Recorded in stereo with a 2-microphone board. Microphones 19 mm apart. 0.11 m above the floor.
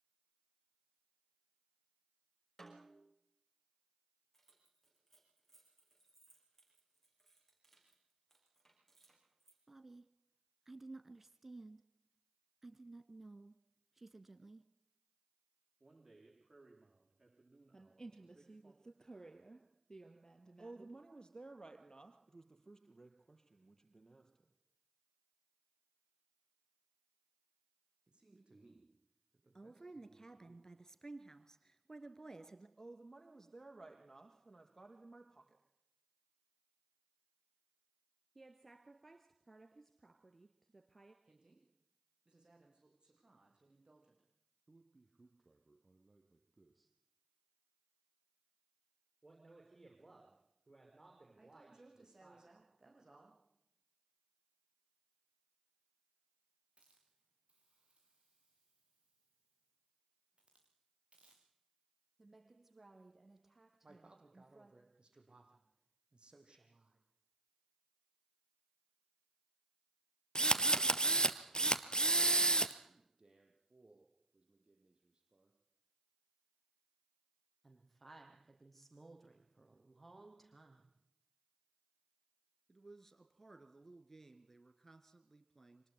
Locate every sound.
2.6 s a snare drum: 20° left (ahead or behind), 6 m
4.3 s keys jangling: 10° left (ahead or behind), 5.5 m
9.7 s a woman speaking: 15° right (ahead or behind), 1.1 m
15.8 s a man speaking: 35° right (ahead or behind), 7.5 m
17.7 s a woman speaking: 35° left (ahead or behind), 2.5 m
20.6 s a woman speaking: 55° left (ahead or behind), 3 m
22.3 s a man speaking: 25° left (ahead or behind), 3.5 m
28.1 s a man speaking: 70° right (ahead or behind), 8 m
29.6 s a woman speaking: 30° left (ahead or behind), 1.7 m
32.8 s a woman speaking: 25° left (ahead or behind), 4 m
38.4 s a woman speaking: 10° left (ahead or behind), 1.7 m
41.2 s a woman speaking: 50° right (ahead or behind), 7 m
44.7 s a man speaking: centre (ahead or behind), 3.5 m
49.2 s a man speaking: 20° left (ahead or behind), 7 m
51.4 s a woman speaking: 40° right (ahead or behind), 8.5 m
56.8 s a hiss: 80° right, 4.5 m
62.2 s a woman speaking: 15° right (ahead or behind), 4.5 m
63.8 s a man speaking: 65° right (ahead or behind), 4.5 m
70.3 s a drill: 45° left (ahead or behind), 1.0 m
72.8 s a man speaking: 65° right (ahead or behind), 4 m
77.6 s a woman speaking: 10° left (ahead or behind), 5 m
82.7 s a man speaking: 15° left (ahead or behind), 1.8 m